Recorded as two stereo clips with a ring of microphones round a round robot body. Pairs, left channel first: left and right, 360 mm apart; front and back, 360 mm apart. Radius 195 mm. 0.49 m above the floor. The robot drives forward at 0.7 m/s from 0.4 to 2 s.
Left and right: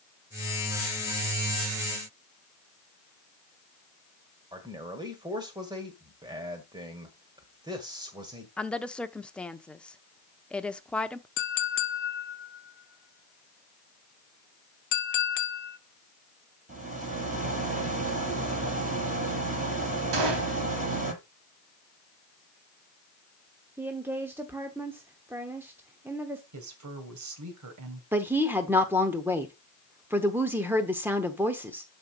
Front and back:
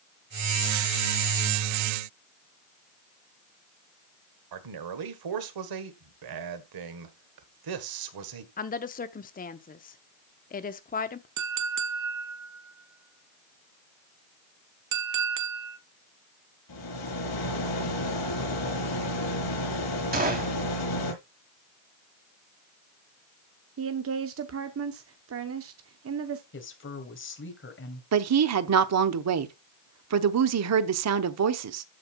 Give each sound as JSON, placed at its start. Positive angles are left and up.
{"t": 4.5, "sound": "a man speaking", "azimuth_deg": -170, "distance_m": 1.6}
{"t": 8.6, "sound": "a woman speaking", "azimuth_deg": 10, "distance_m": 0.8}
{"t": 11.4, "sound": "a clink", "azimuth_deg": 135, "distance_m": 0.9}
{"t": 16.7, "sound": "a rattle", "azimuth_deg": -20, "distance_m": 7.0}
{"t": 20.1, "sound": "a gunshot", "azimuth_deg": -115, "distance_m": 2.5}
{"t": 23.8, "sound": "a woman speaking", "azimuth_deg": -170, "distance_m": 0.8}
{"t": 26.5, "sound": "a woman speaking", "azimuth_deg": -55, "distance_m": 2.5}
{"t": 28.1, "sound": "a woman speaking", "azimuth_deg": -170, "distance_m": 0.8}